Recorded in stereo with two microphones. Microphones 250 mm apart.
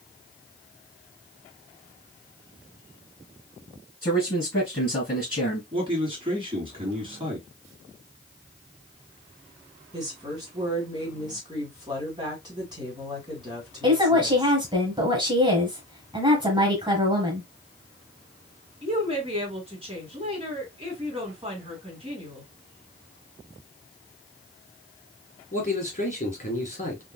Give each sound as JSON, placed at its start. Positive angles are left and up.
{"t": 4.0, "sound": "a man speaking", "side_deg": 35, "distance_m": 1.5}
{"t": 5.7, "sound": "a man speaking", "side_deg": -20, "distance_m": 2.0}
{"t": 9.9, "sound": "a woman speaking", "side_deg": -15, "distance_m": 1.6}
{"t": 13.8, "sound": "a woman speaking", "side_deg": -20, "distance_m": 1.2}
{"t": 18.8, "sound": "a woman speaking", "side_deg": -20, "distance_m": 1.9}
{"t": 25.5, "sound": "a man speaking", "side_deg": 35, "distance_m": 1.9}